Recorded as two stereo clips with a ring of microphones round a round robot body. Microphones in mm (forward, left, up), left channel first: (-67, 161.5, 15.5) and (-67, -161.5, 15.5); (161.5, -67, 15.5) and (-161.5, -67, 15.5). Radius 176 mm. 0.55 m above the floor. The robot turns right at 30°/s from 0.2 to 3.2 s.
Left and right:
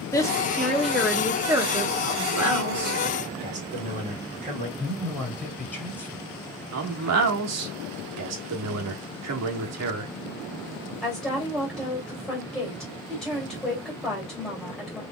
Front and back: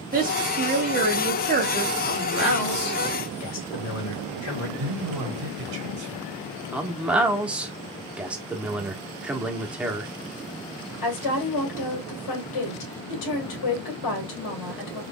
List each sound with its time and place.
0.1 s a woman speaking: 160° left, 0.8 m; by 1.9 s 150° right, 0.8 m
2.0 s a man speaking: 60° right, 1.9 m; by 4.7 s 25° right, 1.9 m
4.8 s a man speaking: 175° right, 2.0 m
6.7 s a man speaking: 95° right, 1.2 m
11.0 s a woman speaking: straight ahead, 2.5 m